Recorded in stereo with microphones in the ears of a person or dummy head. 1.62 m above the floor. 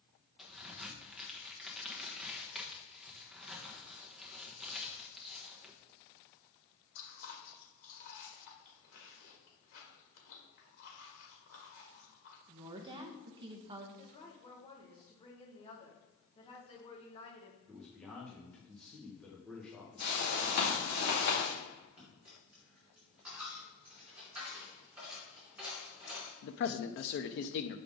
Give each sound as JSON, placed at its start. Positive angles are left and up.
{"t": 0.4, "sound": "a crack", "side_deg": 0, "distance_m": 1.1}
{"t": 7.0, "sound": "chewing", "side_deg": 70, "distance_m": 1.8}
{"t": 12.5, "sound": "a woman speaking", "side_deg": -25, "distance_m": 0.6}
{"t": 14.0, "sound": "a woman speaking", "side_deg": 30, "distance_m": 1.5}
{"t": 17.7, "sound": "a man speaking", "side_deg": 5, "distance_m": 1.2}
{"t": 20.0, "sound": "a whoosh", "side_deg": 60, "distance_m": 2.5}
{"t": 22.0, "sound": "a dropped coin", "side_deg": -5, "distance_m": 3.0}
{"t": 26.4, "sound": "a man speaking", "side_deg": 55, "distance_m": 0.6}